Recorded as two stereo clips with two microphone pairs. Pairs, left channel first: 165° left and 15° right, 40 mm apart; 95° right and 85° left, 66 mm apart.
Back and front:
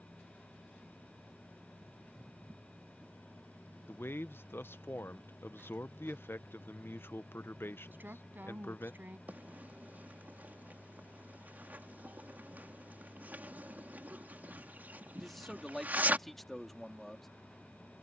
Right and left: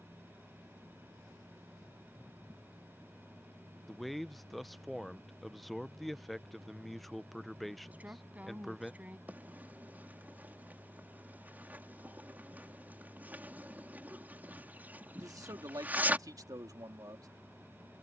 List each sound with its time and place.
3.9 s a man speaking: straight behind
7.9 s a woman speaking: 20° left
9.3 s a bird: 25° left
15.2 s a man speaking: 80° left